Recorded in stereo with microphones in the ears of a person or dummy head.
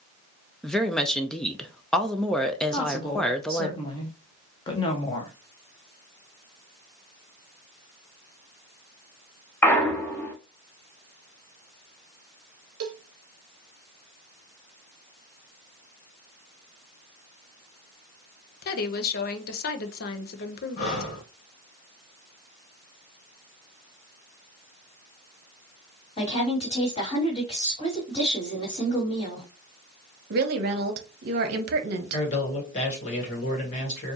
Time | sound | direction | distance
0.6 | a woman speaking | 5° left (ahead or behind) | 0.5 m
2.7 | a woman speaking | 25° left (ahead or behind) | 1.2 m
9.6 | a clunk | 10° left (ahead or behind) | 0.9 m
12.8 | a cowbell | 85° right | 0.7 m
18.6 | a woman speaking | 55° left (ahead or behind) | 0.7 m
20.8 | breathing | 45° left (ahead or behind) | 2 m
26.2 | a woman speaking | 35° left (ahead or behind) | 2.5 m
30.3 | a woman speaking | 55° right (ahead or behind) | 0.9 m
32.1 | a man speaking | 40° left (ahead or behind) | 1.6 m